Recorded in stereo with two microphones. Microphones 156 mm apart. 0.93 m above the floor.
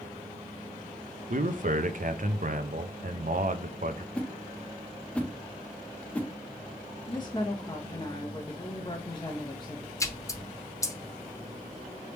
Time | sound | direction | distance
1.3 | a man speaking | 60° right (ahead or behind) | 0.5 m
4.2 | a whoosh | 5° left (ahead or behind) | 0.6 m
7.1 | a woman speaking | 30° left (ahead or behind) | 1.0 m
10.0 | a splash | 20° left (ahead or behind) | 0.5 m